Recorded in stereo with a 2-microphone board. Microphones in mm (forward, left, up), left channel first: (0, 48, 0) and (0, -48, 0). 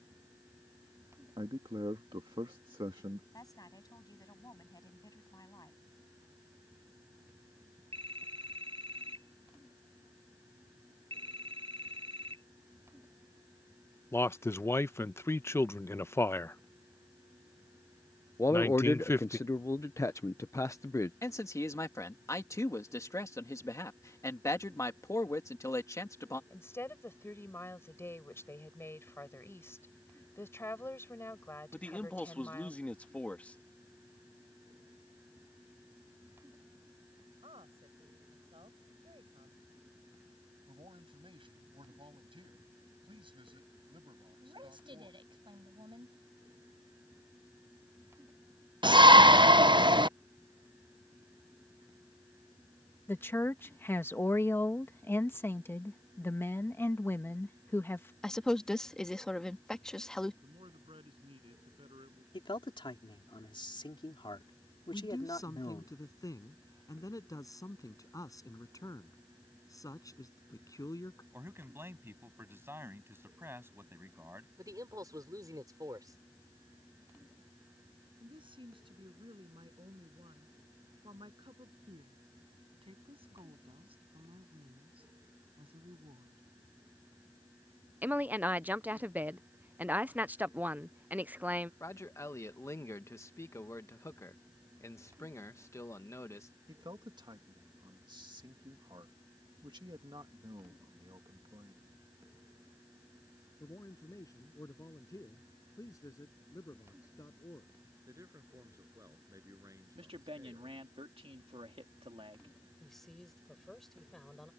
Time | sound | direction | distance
1.4 | a man speaking | 55° right (ahead or behind) | ?
3.3 | a woman speaking | 40° left (ahead or behind) | ?
7.9 | a phone ringing | 70° right (ahead or behind) | ?
14.1 | a man speaking | 25° left (ahead or behind) | ?
18.4 | a man speaking | 30° left (ahead or behind) | ?
21.2 | a man speaking | 35° left (ahead or behind) | ?
26.5 | a woman speaking | 25° left (ahead or behind) | ?
31.7 | a man speaking | 15° left (ahead or behind) | ?
37.4 | a woman speaking | 85° right | ?
40.7 | a man speaking | 65° right (ahead or behind) | ?
44.4 | a woman speaking | 60° right (ahead or behind) | ?
48.8 | a shout | 55° right (ahead or behind) | ?
53.1 | a woman speaking | 25° left (ahead or behind) | ?
58.2 | a woman speaking | 5° left (ahead or behind) | ?
60.4 | a man speaking | 70° right (ahead or behind) | ?
62.3 | a man speaking | 60° left (ahead or behind) | ?
64.9 | a man speaking | 35° left (ahead or behind) | ?
71.3 | a man speaking | 25° right (ahead or behind) | ?
74.6 | a man speaking | 40° right (ahead or behind) | ?
78.2 | a woman speaking | 60° right (ahead or behind) | ?
81.9 | a woman speaking | 75° right (ahead or behind) | ?
88.0 | a woman speaking | 15° right (ahead or behind) | ?
91.8 | a man speaking | 30° left (ahead or behind) | ?
96.7 | a man speaking | 55° right (ahead or behind) | ?
103.6 | a man speaking | 35° left (ahead or behind) | ?
108.0 | a man speaking | 35° right (ahead or behind) | ?
110.0 | a man speaking | 80° right | ?
112.8 | a man speaking | 5° left (ahead or behind) | ?